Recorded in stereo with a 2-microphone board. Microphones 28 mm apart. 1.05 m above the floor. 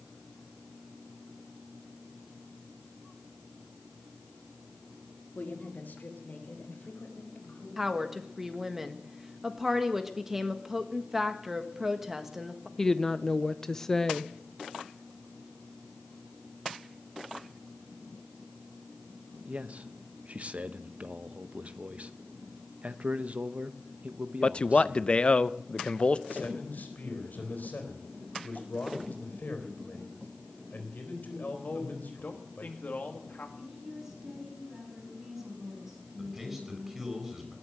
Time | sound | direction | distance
5.3 | a woman speaking | 75° left (ahead or behind) | 2.0 m
7.8 | a woman speaking | 10° right (ahead or behind) | 1.3 m
12.8 | a woman speaking | 15° left (ahead or behind) | 0.7 m
19.5 | a man speaking | 45° right (ahead or behind) | 0.7 m
24.4 | a man speaking | 40° left (ahead or behind) | 0.5 m
26.3 | a man speaking | 85° left | 3.5 m
31.6 | a man speaking | 60° left (ahead or behind) | 2.5 m
33.6 | a woman speaking | 10° right (ahead or behind) | 6 m
36.2 | a man speaking | 5° right (ahead or behind) | 5.5 m